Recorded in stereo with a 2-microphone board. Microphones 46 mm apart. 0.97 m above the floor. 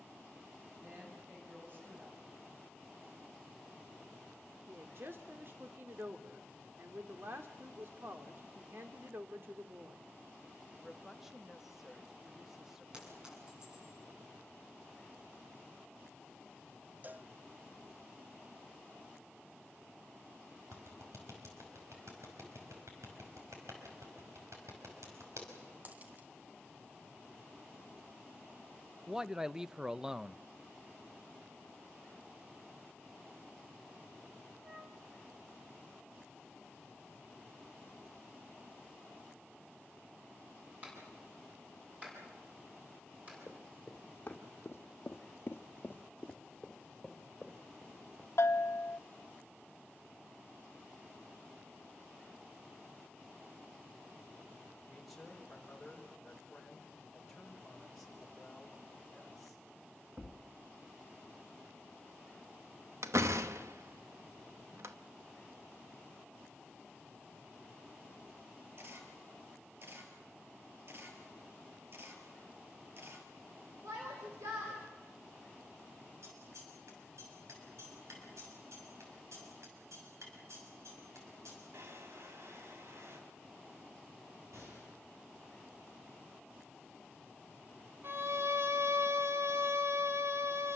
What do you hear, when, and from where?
0.8 s a woman speaking: 40° right (ahead or behind), 8.5 m
4.7 s a woman speaking: 50° right (ahead or behind), 2 m
10.8 s a woman speaking: 5° right (ahead or behind), 1.4 m
12.9 s a clink: 20° right (ahead or behind), 8 m
17.0 s a cowbell: 40° right (ahead or behind), 0.5 m
20.7 s a clap: 75° right (ahead or behind), 5 m
25.9 s a dropped coin: 35° right (ahead or behind), 2.5 m
29.1 s a man speaking: 10° right (ahead or behind), 0.6 m
34.6 s a flute: 30° right (ahead or behind), 1.5 m
40.8 s a clap: 30° right (ahead or behind), 8 m
43.5 s running footsteps: 30° left (ahead or behind), 3.5 m; by 48.3 s 5° right (ahead or behind), 4.5 m
48.4 s a bell: 60° left (ahead or behind), 0.8 m
54.9 s a man speaking: 5° left (ahead or behind), 4.5 m
60.2 s a thud: 5° right (ahead or behind), 2 m
63.0 s a door slam: 70° right (ahead or behind), 1.0 m
68.8 s a camera shutter: 50° right (ahead or behind), 3.5 m
73.8 s a shout: 80° right, 4.5 m
76.2 s scissors: 75° right (ahead or behind), 6.5 m
81.7 s a drawer: 60° right (ahead or behind), 3 m
84.5 s a gunshot: 75° right (ahead or behind), 8 m
88.0 s a violin: 50° right (ahead or behind), 1.2 m